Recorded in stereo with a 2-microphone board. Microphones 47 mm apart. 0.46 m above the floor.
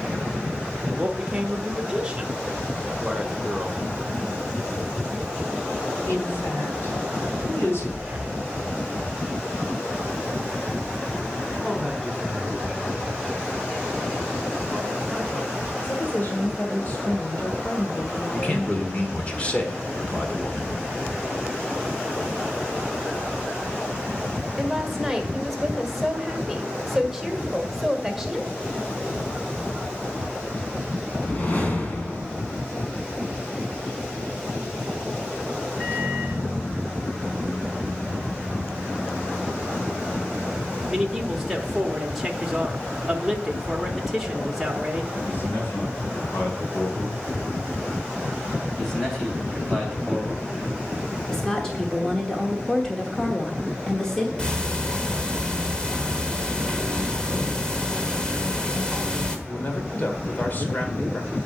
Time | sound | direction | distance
0.9 | a man speaking | 20° right (ahead or behind) | 0.7 m
6.1 | a woman speaking | 60° left (ahead or behind) | 4 m
7.9 | breathing | 25° right (ahead or behind) | 1.1 m
11.6 | a man speaking | 20° left (ahead or behind) | 4.5 m
15.8 | a woman speaking | 40° left (ahead or behind) | 1.2 m
18.3 | a man speaking | 30° left (ahead or behind) | 1.6 m
24.6 | a woman speaking | centre (ahead or behind) | 1.7 m
31.2 | a whoosh | 30° left (ahead or behind) | 1.9 m
35.8 | a microwave | 40° left (ahead or behind) | 5 m
40.9 | a man speaking | 5° right (ahead or behind) | 1.0 m
45.2 | a man speaking | 45° left (ahead or behind) | 4 m
48.8 | a man speaking | 5° left (ahead or behind) | 3.5 m
51.3 | a woman speaking | 15° left (ahead or behind) | 1.1 m
54.4 | ticking | 20° left (ahead or behind) | 1.3 m
59.5 | a man speaking | 45° left (ahead or behind) | 1.8 m